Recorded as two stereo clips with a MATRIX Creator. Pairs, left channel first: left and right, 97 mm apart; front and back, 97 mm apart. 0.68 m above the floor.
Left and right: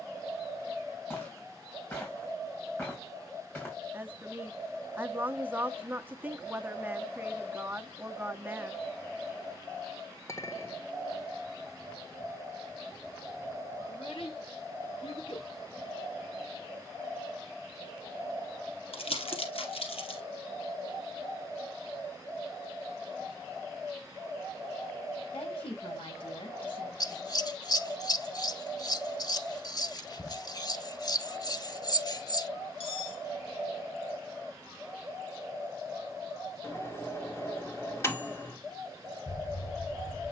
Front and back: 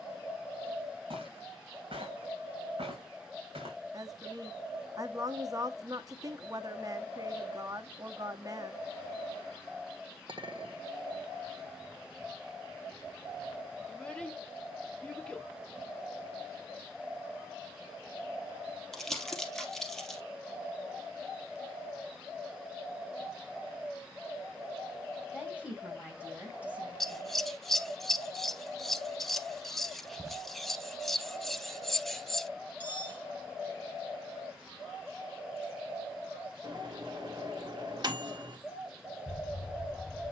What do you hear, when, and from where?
1.1 s footsteps: 155° left, 5.5 m; by 3.8 s 160° left, 4 m
3.9 s a woman speaking: 150° right, 0.9 m
10.3 s a clink: 150° left, 1.5 m
13.9 s a child speaking: 80° left, 1.6 m
18.9 s crumpling: 85° left, 2.5 m
25.3 s a woman speaking: 105° left, 5.5 m
27.0 s scissors: 85° left, 0.6 m
32.8 s cutlery clinking: 75° left, 4 m
36.6 s a microwave: 150° left, 1.7 m
39.3 s an explosion: 65° left, 0.6 m